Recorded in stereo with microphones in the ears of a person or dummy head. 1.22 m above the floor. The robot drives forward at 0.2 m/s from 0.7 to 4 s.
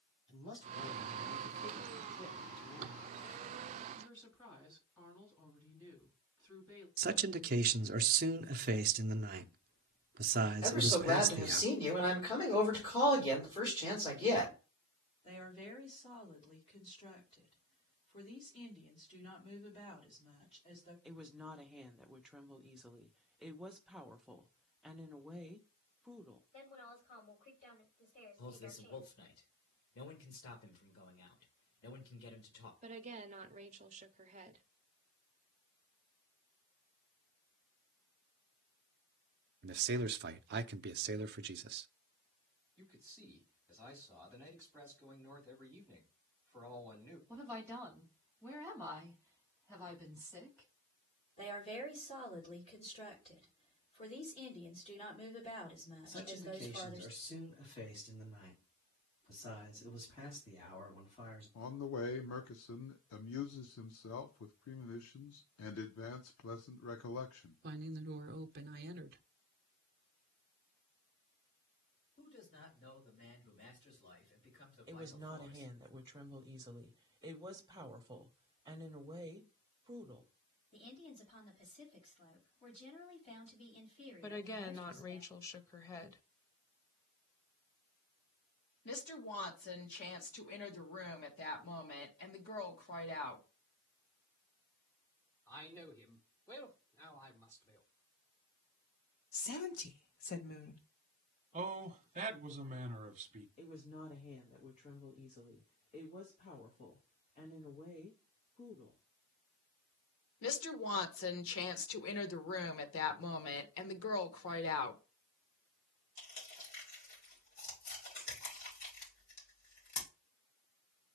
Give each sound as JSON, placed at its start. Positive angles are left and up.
{"t": 0.3, "sound": "a man speaking", "side_deg": 35, "distance_m": 3.5}
{"t": 4.0, "sound": "a woman speaking", "side_deg": 15, "distance_m": 6.0}
{"t": 7.0, "sound": "a man speaking", "side_deg": -40, "distance_m": 0.6}
{"t": 10.6, "sound": "a man speaking", "side_deg": 30, "distance_m": 4.0}
{"t": 15.2, "sound": "a woman speaking", "side_deg": 35, "distance_m": 3.5}
{"t": 21.1, "sound": "a woman speaking", "side_deg": -5, "distance_m": 0.8}
{"t": 26.5, "sound": "a woman speaking", "side_deg": 40, "distance_m": 5.5}
{"t": 28.4, "sound": "a man speaking", "side_deg": 75, "distance_m": 1.5}
{"t": 32.8, "sound": "a woman speaking", "side_deg": -35, "distance_m": 0.7}
{"t": 39.6, "sound": "a man speaking", "side_deg": -45, "distance_m": 0.5}
{"t": 42.8, "sound": "a man speaking", "side_deg": 15, "distance_m": 3.5}
{"t": 47.3, "sound": "a woman speaking", "side_deg": 15, "distance_m": 3.0}
{"t": 51.4, "sound": "a woman speaking", "side_deg": 30, "distance_m": 3.0}
{"t": 56.1, "sound": "a man speaking", "side_deg": 35, "distance_m": 3.0}
{"t": 61.5, "sound": "a man speaking", "side_deg": 85, "distance_m": 0.7}
{"t": 67.6, "sound": "a woman speaking", "side_deg": -45, "distance_m": 0.7}
{"t": 72.2, "sound": "a man speaking", "side_deg": 40, "distance_m": 5.0}
{"t": 74.9, "sound": "a woman speaking", "side_deg": -15, "distance_m": 1.1}
{"t": 80.7, "sound": "a woman speaking", "side_deg": 40, "distance_m": 3.5}
{"t": 84.2, "sound": "a woman speaking", "side_deg": 20, "distance_m": 0.7}
{"t": 88.8, "sound": "a woman speaking", "side_deg": 60, "distance_m": 1.9}
{"t": 95.5, "sound": "a man speaking", "side_deg": 15, "distance_m": 1.5}
{"t": 99.3, "sound": "a woman speaking", "side_deg": 50, "distance_m": 0.9}
{"t": 101.5, "sound": "a man speaking", "side_deg": -35, "distance_m": 1.0}
{"t": 103.6, "sound": "a woman speaking", "side_deg": 35, "distance_m": 1.6}
{"t": 110.4, "sound": "a woman speaking", "side_deg": 70, "distance_m": 1.2}
{"t": 116.2, "sound": "crushing", "side_deg": 60, "distance_m": 3.0}